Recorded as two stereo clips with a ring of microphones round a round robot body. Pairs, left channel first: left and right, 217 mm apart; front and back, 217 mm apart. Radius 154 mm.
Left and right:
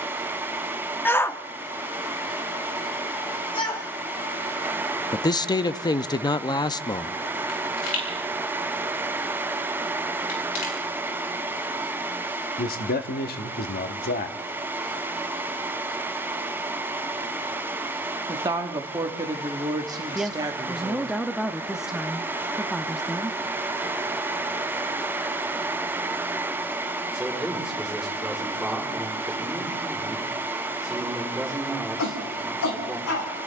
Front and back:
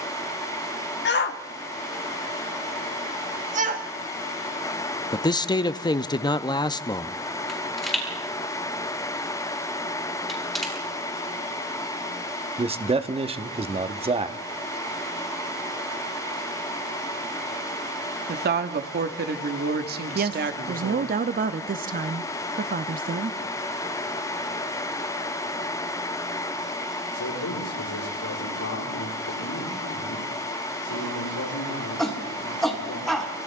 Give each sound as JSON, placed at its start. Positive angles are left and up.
{"t": 1.1, "sound": "a shout", "azimuth_deg": 10, "distance_m": 1.5}
{"t": 5.1, "sound": "a man speaking", "azimuth_deg": 45, "distance_m": 0.6}
{"t": 7.5, "sound": "a pop", "azimuth_deg": 90, "distance_m": 9.0}
{"t": 12.6, "sound": "a man speaking", "azimuth_deg": 125, "distance_m": 1.2}
{"t": 18.3, "sound": "a woman speaking", "azimuth_deg": -160, "distance_m": 1.3}
{"t": 20.1, "sound": "a woman speaking", "azimuth_deg": -175, "distance_m": 0.7}
{"t": 27.1, "sound": "a man speaking", "azimuth_deg": -5, "distance_m": 8.5}
{"t": 32.0, "sound": "a shout", "azimuth_deg": 90, "distance_m": 6.5}